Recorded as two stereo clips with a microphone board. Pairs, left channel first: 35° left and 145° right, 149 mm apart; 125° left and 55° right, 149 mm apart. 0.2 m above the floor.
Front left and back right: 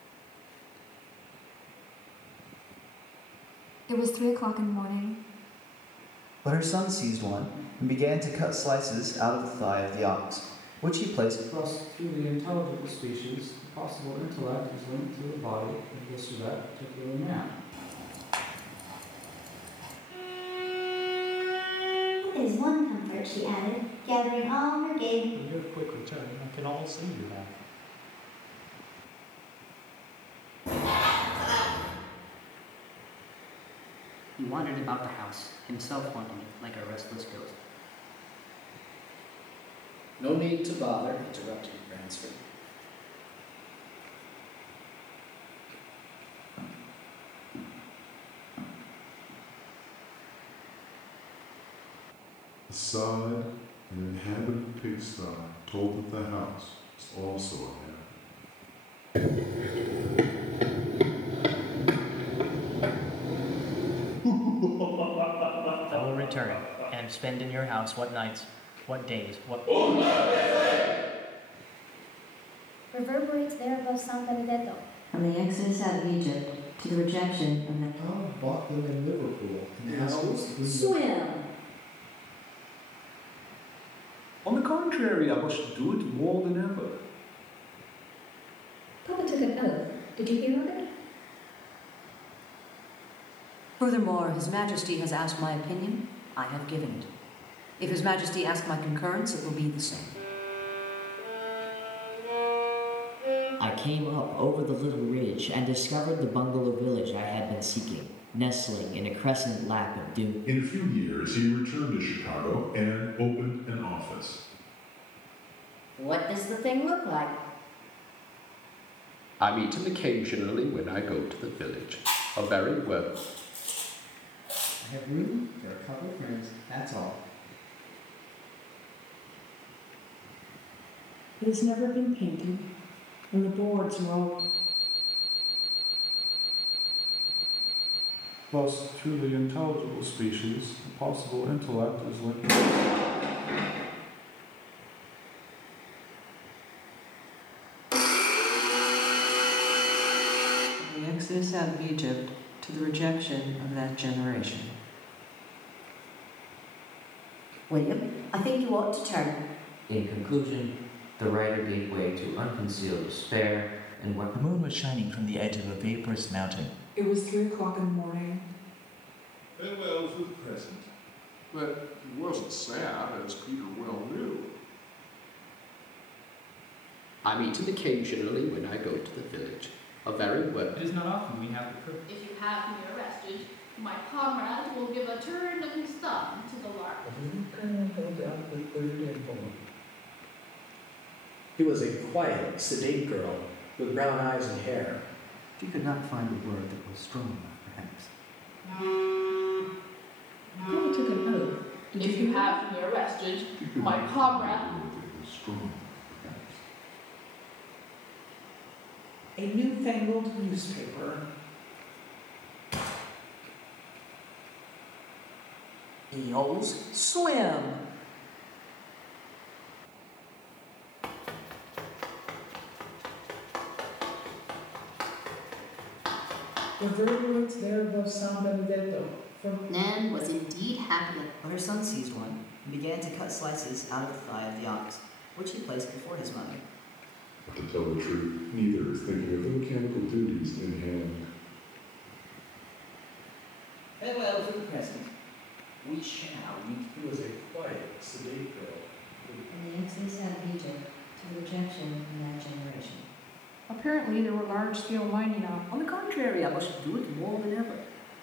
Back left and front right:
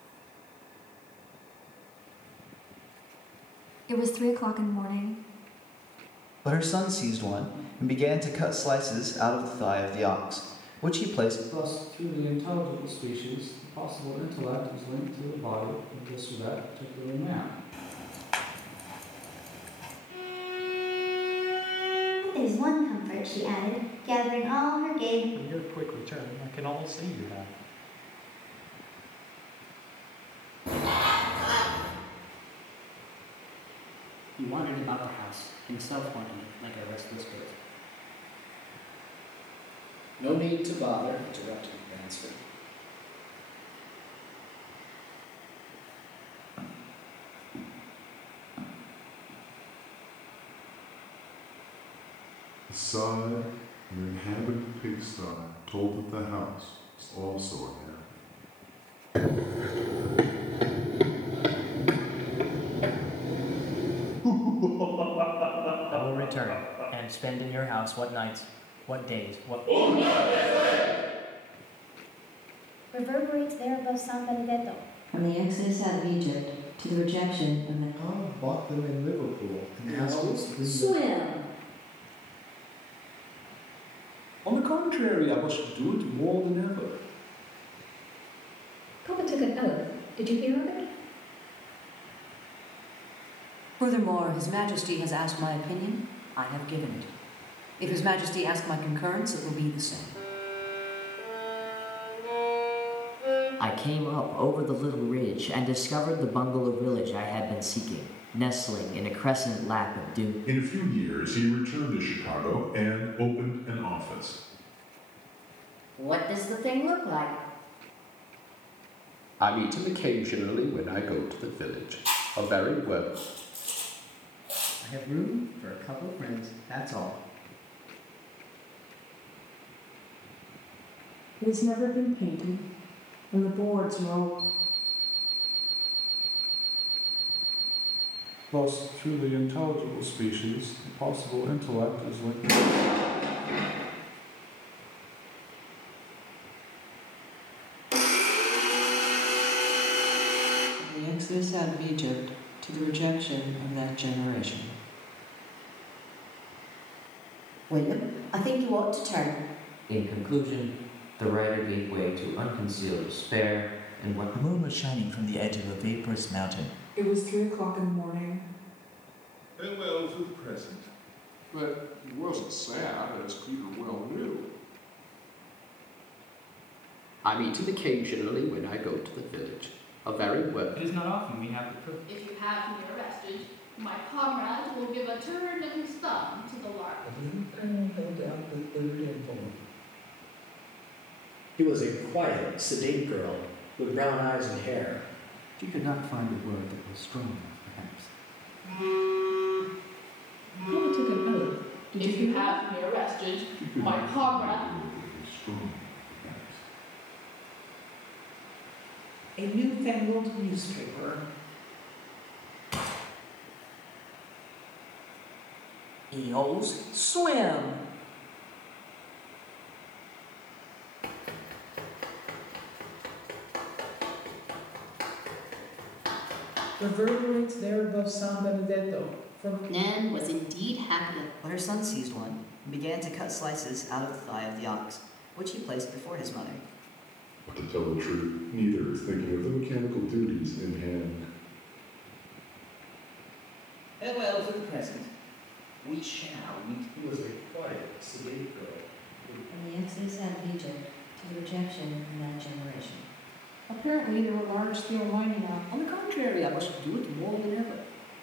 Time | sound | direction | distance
3.9 | a woman speaking | 80° left | 1.2 m
6.5 | a man speaking | 150° right | 1.1 m
11.5 | a man speaking | 95° right | 2 m
17.7 | ticking | 145° right | 1.3 m
20.1 | a violin | 40° right | 3.5 m
22.2 | a woman speaking | 25° left | 2 m
25.4 | a man speaking | 130° right | 1.3 m
30.7 | a bird | straight ahead | 5 m
34.4 | a man speaking | 60° right | 1.6 m
40.2 | a man speaking | 25° right | 4 m
46.6 | footsteps | 35° left | 2.5 m
52.7 | a man speaking | 20° left | 1.6 m
59.1 | running footsteps | 140° right | 1.0 m
64.2 | laughter | 55° left | 5 m
65.9 | a man speaking | 145° left | 1.0 m
69.7 | a shout | 50° right | 6 m
72.9 | a woman speaking | 50° left | 1.3 m
75.1 | a woman speaking | 35° right | 1.7 m
78.0 | a man speaking | 130° right | 1.9 m
79.9 | a woman speaking | 95° right | 3 m
84.5 | a man speaking | 40° right | 1.7 m
89.0 | a woman speaking | 30° left | 4 m
93.8 | a woman speaking | 10° right | 1.5 m
100.2 | a violin | 115° right | 2 m
103.6 | a man speaking | 145° right | 1.7 m
110.5 | a man speaking | 15° left | 4.5 m
116.0 | a woman speaking | 15° right | 3 m
119.4 | a man speaking | 80° right | 1.0 m
122.0 | chewing | 10° right | 4.5 m
124.8 | a man speaking | 130° right | 2 m
131.4 | a woman speaking | 60° left | 3 m
134.4 | an alarm clock | 15° left | 5 m
138.5 | a man speaking | 95° right | 1.2 m
142.4 | a door slam | 45° right | 3.5 m
147.9 | a blender | 20° right | 1.6 m
150.8 | a woman speaking | 75° right | 1.9 m
157.7 | a woman speaking | 25° right | 1.7 m
159.9 | a man speaking | 100° right | 1.8 m
164.3 | a man speaking | 145° left | 1.0 m
167.0 | a woman speaking | 20° left | 4 m
169.6 | a man speaking | 25° left | 3.5 m
171.5 | a man speaking | 10° right | 2 m
177.2 | a man speaking | 20° left | 1.5 m
180.8 | a man speaking | 50° left | 1.5 m
182.1 | a woman speaking | 10° right | 3 m
187.0 | a woman speaking | 60° right | 6 m
191.6 | a man speaking | 35° right | 5 m
195.6 | a man speaking | 85° right | 1.8 m
198.6 | a phone buzzing | 15° right | 3 m
200.7 | a woman speaking | 15° right | 2.5 m
202.0 | a woman speaking | 25° right | 5 m
203.6 | a man speaking | 55° right | 6 m
209.4 | a woman speaking | 35° right | 5 m
212.7 | a gunshot | 35° left | 1.9 m
216.1 | a woman speaking | 110° right | 1.3 m
221.0 | running footsteps | 55° right | 1.2 m
226.8 | a woman speaking | 30° left | 4 m
229.7 | a woman speaking | 85° right | 1.8 m
231.4 | a man speaking | 35° left | 1.9 m
237.5 | a man speaking | 20° left | 5 m
244.0 | a man speaking | 30° left | 6 m
246.9 | a man speaking | 65° right | 5.5 m
249.5 | a woman speaking | 35° left | 5 m
253.7 | a woman speaking | 50° right | 1.5 m
255.7 | a man speaking | 35° right | 1.8 m